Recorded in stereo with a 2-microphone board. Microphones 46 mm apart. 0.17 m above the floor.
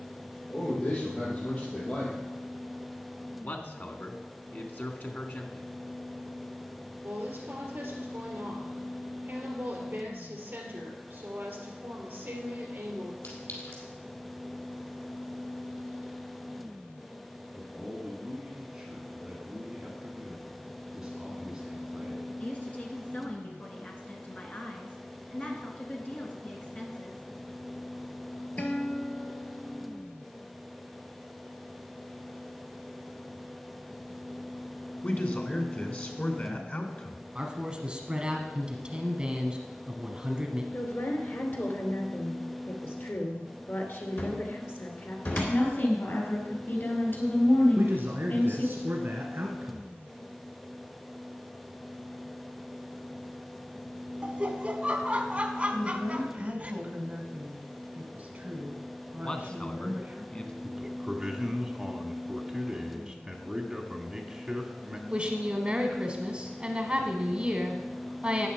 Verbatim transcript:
Oh, they shall have as much as they like. Once, however, he observed to her gently. While this contest was going on, Hannibal advanced his center so as to form a salient angle. Of all the literature that we have produced, this obvious anxiety. I used to take his sewing before the accident to my eyes, and that helped a good deal to be expensive. We desired this or that outcome. Our force was spread out into ten bands of one hundred men. Though Glenn had told her nothing, it was true, but she remembered how sarcastic. Nothing, however, could be done until the morning. We desired and this or that outcome. Though Glenn had told her nothing, it was true. Once, however, he took provisions on for two days and rigged up a makeshift. Wishing you a Merry Christmas and a Happy New Year by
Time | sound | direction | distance
0.5 | a man speaking | 40° left (ahead or behind) | 5.5 m
3.4 | a man speaking | 45° left (ahead or behind) | 1.7 m
7.0 | a woman speaking | 40° right (ahead or behind) | 3.5 m
13.2 | a clink | 65° left (ahead or behind) | 3.5 m
17.5 | a man speaking | 10° right (ahead or behind) | 2 m
22.4 | a woman speaking | 35° left (ahead or behind) | 2.5 m
28.6 | a guitar | 40° left (ahead or behind) | 1.5 m
35.0 | a man speaking | 35° left (ahead or behind) | 1.9 m
37.4 | a man speaking | 20° right (ahead or behind) | 1.5 m
40.7 | a woman speaking | 60° left (ahead or behind) | 2.5 m
44.2 | a cupboard door | 50° left (ahead or behind) | 2.5 m
45.5 | a woman speaking | 55° left (ahead or behind) | 4 m
47.8 | a man speaking | 50° right (ahead or behind) | 1.8 m
54.2 | laughter | 25° right (ahead or behind) | 1.2 m
55.7 | a woman speaking | 35° right (ahead or behind) | 1.6 m
59.2 | a man speaking | 25° left (ahead or behind) | 1.9 m
60.6 | a man speaking | 10° right (ahead or behind) | 1.3 m
65.1 | a woman speaking | 25° right (ahead or behind) | 1.1 m